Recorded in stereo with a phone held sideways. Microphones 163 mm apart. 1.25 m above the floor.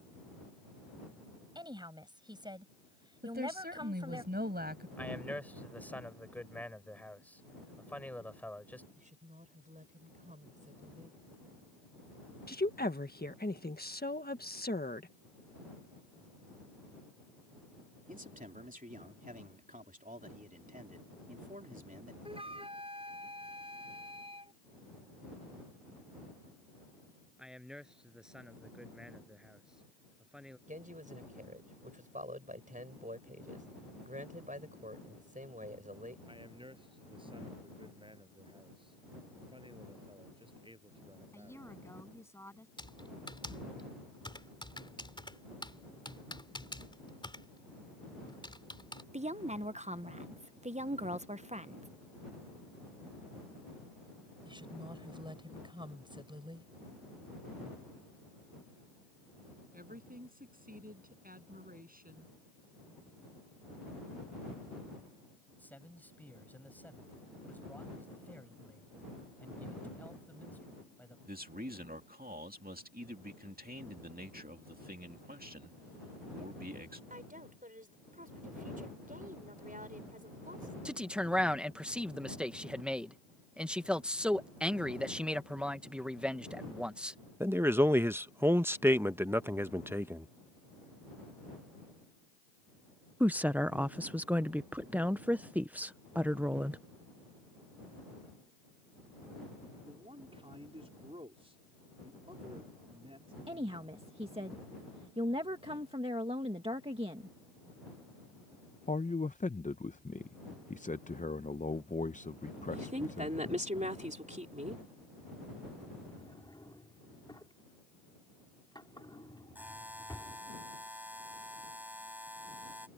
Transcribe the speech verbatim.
Anyhow, miss, he said, you'll never come from there. There certainly was no lack of... I am nurse to the son of the good man of their house. A funny little fellow, just... You should not have let him come, Sydney. Did you ever hear anything so absurd? In September, Mister Young, having accomplished all that he had intended, informed his men that... I am nurse to the son of the good man of their house. A funny... Genji was in a carriage, which was followed by ten boy pages, granted by the court in the same way as a late... I am nurse to the son of the good man of their house. A funny little fellow, just able to run a battle. A year ago, he saw this... The young men were comrades. The young girls were friends. You should not have let him come, said Lily. Everything succeeded to admiration. Seven spears, and the seventh was wrought with a fairy blade, and given to Elf the minstrel by the... This reason or cause must either be contained in the nature of the thing in question, or be ex... I don't, but it is the prospect of future gain, not the reality of present loss. Titi turned round and perceived the mistake she had made, and she felt so angry that she made up her mind to be revenged at once. Then there is only his own statement that nothing has been taken. Who said our office was going to be put down for thieves? Uttered Roland. The one kind is gross, the other net. Anyhow, miss, he said, you'll never come from there alone in the dark again. Are you offended with me? He said to her in a low voice of repressed. You think then that Mister Matthews will keep me?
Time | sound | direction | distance
1.6 | a woman speaking | 25° right (ahead or behind) | ?
3.2 | a woman speaking | 75° right (ahead or behind) | ?
5.0 | a man speaking | 10° left (ahead or behind) | ?
8.9 | a woman speaking | 50° right (ahead or behind) | ?
12.5 | a woman speaking | 75° left (ahead or behind) | ?
18.1 | a man speaking | 55° right (ahead or behind) | ?
22.2 | a flute | 35° right (ahead or behind) | ?
27.4 | a man speaking | 5° right (ahead or behind) | ?
30.7 | a man speaking | 55° right (ahead or behind) | ?
36.3 | a man speaking | 30° right (ahead or behind) | ?
41.3 | a woman speaking | 15° left (ahead or behind) | ?
42.8 | typing on a keyboard | 30° left (ahead or behind) | ?
49.1 | a woman speaking | 45° right (ahead or behind) | ?
54.5 | a woman speaking | 30° right (ahead or behind) | ?
59.7 | a woman speaking | 65° right (ahead or behind) | ?
65.6 | a man speaking | 10° left (ahead or behind) | ?
71.3 | a man speaking | 65° right (ahead or behind) | ?
77.1 | a woman speaking | 60° right (ahead or behind) | ?
80.8 | a man speaking | 5° right (ahead or behind) | ?
87.4 | a man speaking | 15° right (ahead or behind) | ?
93.2 | a woman speaking | 10° right (ahead or behind) | ?
99.9 | a man speaking | 35° right (ahead or behind) | ?
103.5 | a woman speaking | 35° right (ahead or behind) | ?
108.9 | a man speaking | 50° left (ahead or behind) | ?
112.7 | a woman speaking | 50° right (ahead or behind) | ?
116.1 | a drawer | 25° left (ahead or behind) | ?
119.5 | a buzzer | 10° right (ahead or behind) | ?